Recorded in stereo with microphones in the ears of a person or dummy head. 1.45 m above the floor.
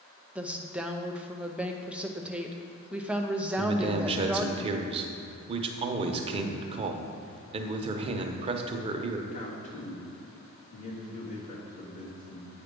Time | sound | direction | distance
0.3 | a woman speaking | 5° right (ahead or behind) | 0.5 m
3.6 | a man speaking | 30° right (ahead or behind) | 0.7 m
9.3 | a man speaking | 45° left (ahead or behind) | 1.9 m